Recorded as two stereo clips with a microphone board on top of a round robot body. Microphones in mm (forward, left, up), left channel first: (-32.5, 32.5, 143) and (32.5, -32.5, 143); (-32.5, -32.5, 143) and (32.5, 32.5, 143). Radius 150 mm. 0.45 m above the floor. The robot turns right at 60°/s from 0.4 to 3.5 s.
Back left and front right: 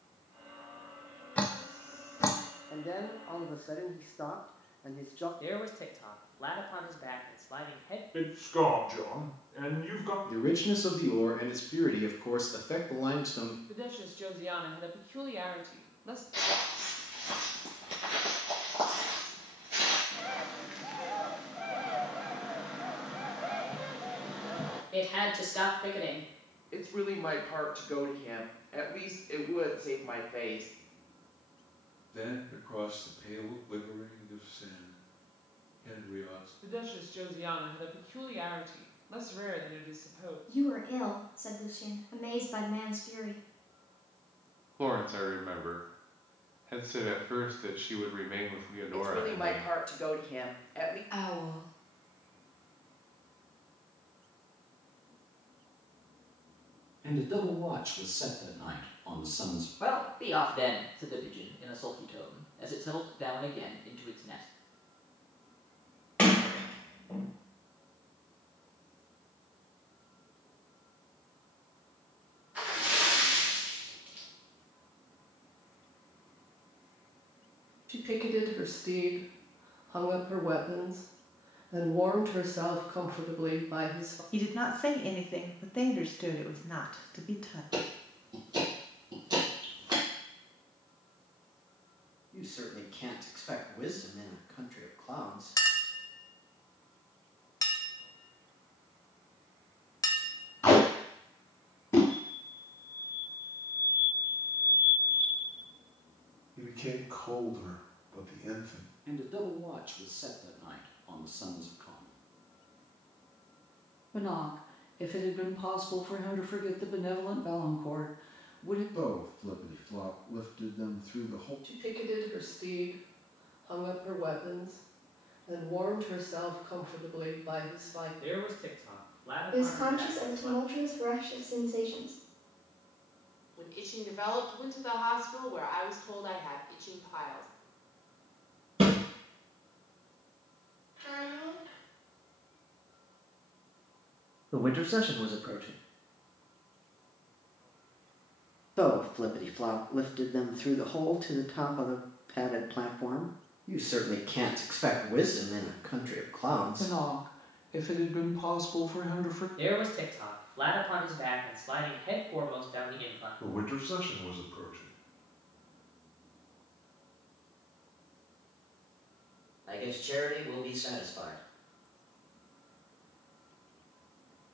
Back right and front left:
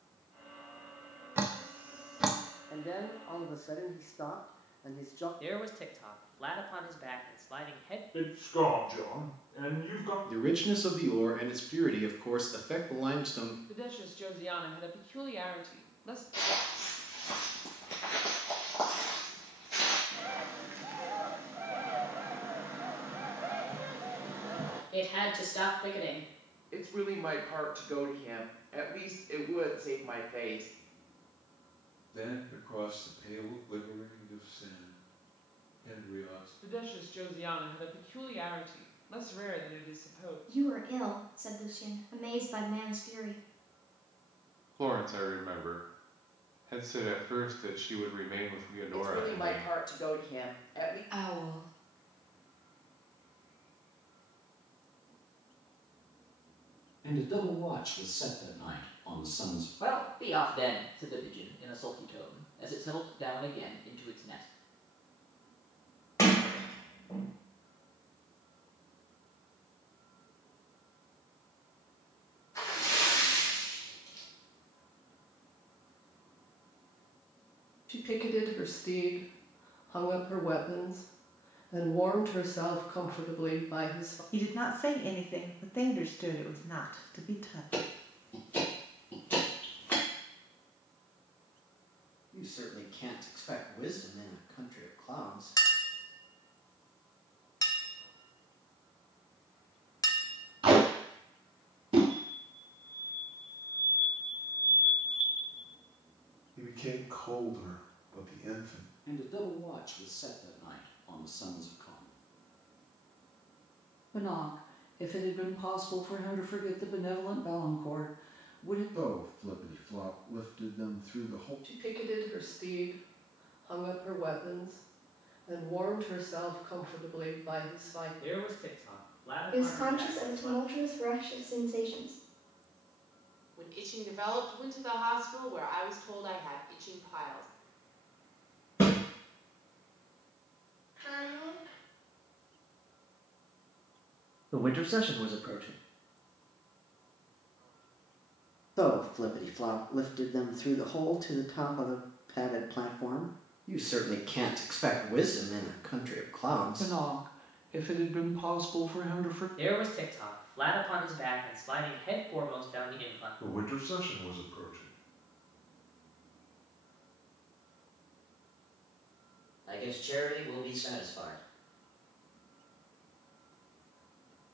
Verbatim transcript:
And then, all of a sudden, he stopped, and his jaw... There was Tik-Tok, flat upon his back and sliding head... It's gone, John, and you've got... The richness of the ore and its purity, of course, affect the limestone... The Duchess Josiana had a peculiarity. Less... It had to stop picketing. It's really my part to go to him. At least it would save my face. Then, across the pale glimmering of sand, Henry asked... The Duchess Josiana had a peculiarity, less rare than it is supposed. You are ill, said Lucien, amazed by the man's fury. Florence, I remember, had said at first that she would remain with Leonora. It's really my they... part to go to him. At least... Owl. And a double watch was set that night on the sun's... Well, be off then, said the pigeon in a sulky tone, as it settled down again into its nest. She picketed her steed, hung up her weapons, and warmed herself comfortably by his... He did not say anything, but they understood it was not to be touched. You certainly can't expect wisdom in a country of clowns. He became colder, but the infant... And a double watch was set that night on the sons of Con. Binnock, if it had been possible for him to forget the benevolent Valancourt, would it... Oh, flippity-flop lifted them through the hole. She picketed her steed, hung up her weapons, and warmed herself comfortably by his side. There was Tik-Tok, flat upon... He was conscious of a tumultuous rush of sensations. When itching developed, went to the hospital where I was told I had itching piles. Honey? The winter session was approaching. So, flippity-flop lifted them through the hole to the top of the padded platform. You certainly can't expect wisdom in a country of clowns. Binnock, if it had been possible for him to... For there was Tik-Tok, flat upon his back and sliding head foremost down the incline. The winter session was approaching. I guess Charity will be satisfied.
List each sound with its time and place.
1.4 s dripping: 70° left, 0.6 m; by 2.4 s 135° left, 0.6 m
2.7 s a man speaking: 150° left, 0.8 m; by 5.3 s 160° right, 0.8 m
5.4 s a man speaking: 140° left, 0.8 m
8.1 s a man speaking: 135° right, 1.3 m
10.2 s a man speaking: 125° left, 0.9 m
13.7 s a woman speaking: 75° right, 0.9 m
16.3 s footsteps: 170° right, 0.8 m; by 20.0 s 45° right, 1.9 m
20.1 s a bird: 30° left, 0.7 m
24.9 s a woman speaking: 130° right, 1.8 m
26.7 s a woman speaking: 85° left, 1.3 m
32.1 s a man speaking: 140° right, 2.0 m
36.6 s a woman speaking: 75° right, 1.2 m
40.5 s a woman speaking: 100° left, 1.1 m
44.8 s a man speaking: 20° left, 1.0 m
48.9 s a woman speaking: 150° right, 1.0 m
51.1 s a woman speaking: 110° left, 1.1 m
57.0 s a man speaking: 100° right, 2.0 m
59.8 s a man speaking: 145° right, 1.7 m
66.2 s a sliding door: 155° right, 1.4 m
72.5 s a splash: 110° right, 1.4 m
77.9 s a woman speaking: 90° right, 1.0 m
84.3 s a woman speaking: 160° right, 0.8 m
87.7 s ticking: 70° right, 1.5 m
92.3 s a man speaking: 135° right, 1.8 m
95.6 s a clink: straight behind, 0.6 m
100.6 s tape being pulled: 75° left, 0.7 m
102.1 s an explosion: 55° left, 0.5 m
106.6 s a man speaking: 5° right, 1.9 m
109.1 s a man speaking: 110° right, 1.1 m
114.1 s a woman speaking: 155° right, 0.8 m
118.9 s a man speaking: 90° left, 1.5 m
121.6 s a woman speaking: 30° right, 2 m
128.2 s a man speaking: 95° right, 1.9 m
129.5 s a woman speaking: 25° right, 2 m
133.6 s a woman speaking: 90° left, 1.1 m
138.8 s a thud: 70° right, 0.8 m
141.0 s a child speaking: 20° right, 2 m
144.5 s a man speaking: 10° right, 0.7 m
148.8 s a man speaking: 155° right, 0.9 m
153.7 s a man speaking: 30° right, 1.0 m
156.8 s a woman speaking: 110° left, 0.8 m
159.6 s a man speaking: 35° right, 1.5 m
163.4 s a man speaking: 170° right, 1.1 m
169.7 s a man speaking: 110° right, 2.0 m